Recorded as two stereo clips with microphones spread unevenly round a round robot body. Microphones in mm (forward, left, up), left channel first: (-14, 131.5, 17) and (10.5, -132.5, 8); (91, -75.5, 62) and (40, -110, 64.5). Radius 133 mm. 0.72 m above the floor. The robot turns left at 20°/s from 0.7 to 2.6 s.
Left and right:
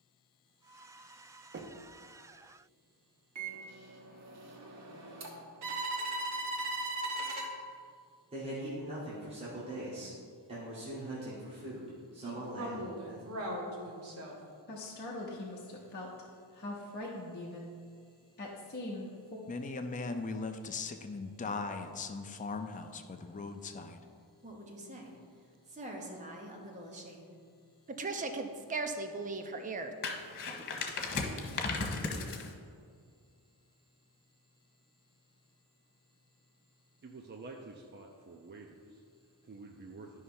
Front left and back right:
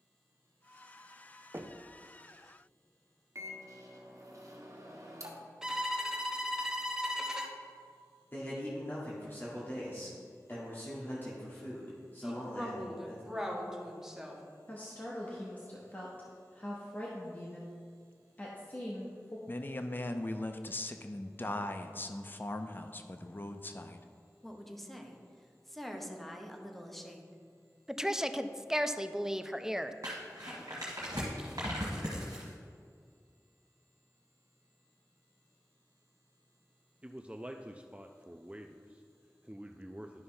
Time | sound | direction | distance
1.5 | knocking | 100° right | 0.7 m
3.4 | a microwave | 115° right | 1.3 m
5.6 | a violin | 70° right | 1.1 m
8.3 | a man speaking | 20° right | 2 m
12.2 | a woman speaking | 65° right | 1.7 m
14.7 | a woman speaking | 70° left | 1.0 m
19.5 | a man speaking | 50° left | 0.5 m
24.4 | a woman speaking | 50° right | 1.1 m
27.9 | a woman speaking | 65° right | 0.5 m
30.0 | crumpling | 145° left | 1.2 m
37.0 | a man speaking | 80° right | 0.5 m